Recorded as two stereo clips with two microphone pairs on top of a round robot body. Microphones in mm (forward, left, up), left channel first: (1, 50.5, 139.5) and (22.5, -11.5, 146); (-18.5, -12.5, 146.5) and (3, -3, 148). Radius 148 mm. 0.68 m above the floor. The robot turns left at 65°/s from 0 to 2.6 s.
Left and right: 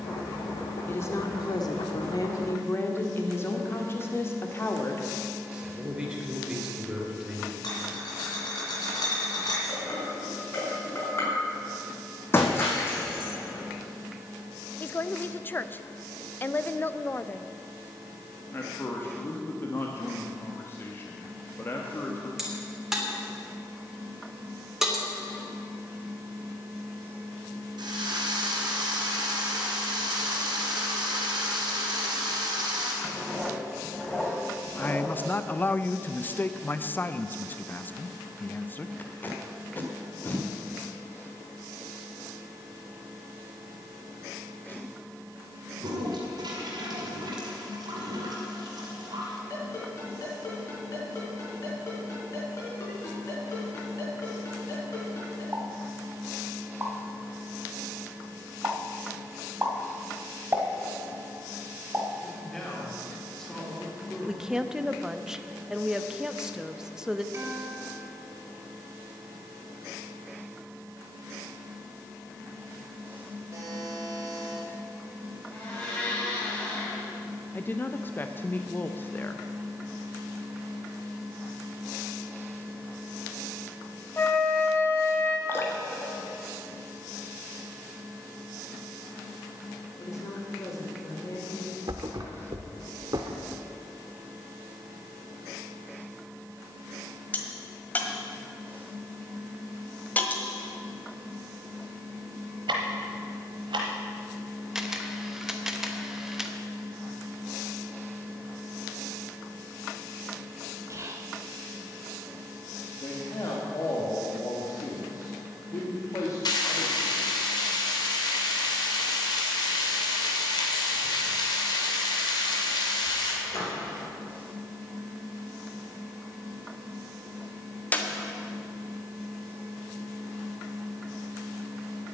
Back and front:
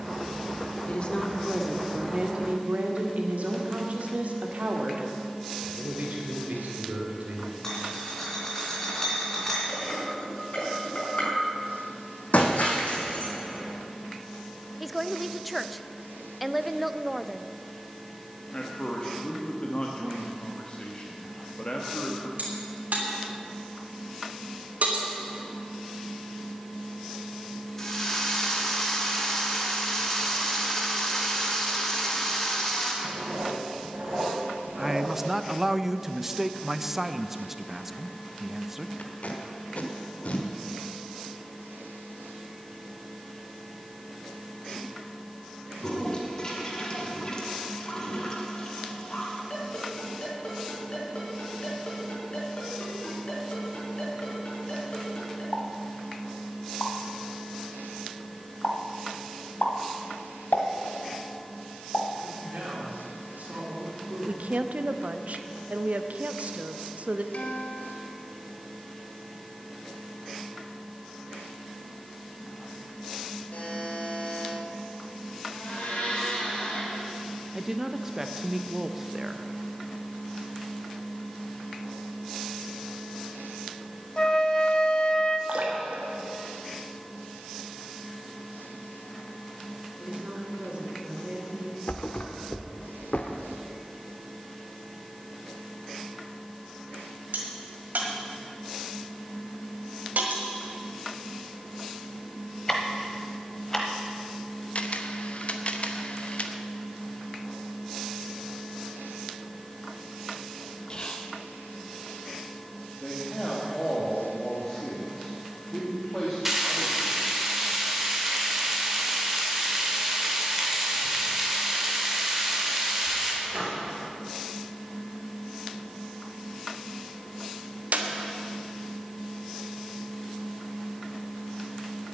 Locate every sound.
0.9 s a woman speaking: 165° left, 1.8 m; by 5.1 s 55° left, 1.8 m
5.5 s a man speaking: 5° left, 3 m
7.6 s a rattle: 130° left, 3 m
9.7 s dishes clattering: 160° left, 5.5 m
12.3 s breaking glass: 170° left, 1.7 m
14.8 s a woman speaking: 120° left, 0.7 m
18.5 s a man speaking: 155° left, 1.2 m
22.4 s a crack: 10° left, 3 m
27.8 s a drill: 85° right, 3 m
33.0 s writing: 30° left, 3 m
34.8 s a man speaking: 100° left, 0.6 m
39.0 s tape being pulled: 170° left, 1.4 m
45.8 s a toilet flushing: 95° right, 2.5 m
49.5 s a ringtone: 150° left, 5 m
55.5 s a pop: 135° right, 1.4 m
62.2 s a man speaking: 25° left, 3 m
64.3 s a woman speaking: 10° left, 0.9 m
67.3 s a guitar: 125° right, 1.8 m
73.5 s a buzzer: 125° right, 4.5 m
75.5 s a blender: straight behind, 4.5 m
77.5 s a woman speaking: 100° left, 0.7 m
84.2 s a flute: 155° left, 1.8 m
85.5 s dripping: 60° left, 1.8 m
90.0 s a woman speaking: 70° left, 3.5 m
91.9 s a thud: 110° right, 0.5 m
97.3 s a crack: 40° left, 1.4 m
102.7 s ticking: 80° right, 0.9 m
104.8 s a camera shutter: 160° right, 1.3 m
110.9 s whispering: 115° right, 0.8 m
113.0 s a man speaking: 135° left, 2 m
116.5 s frying: 105° left, 2.5 m
123.4 s a splash: 65° left, 2.5 m
127.9 s a clap: 45° left, 1.7 m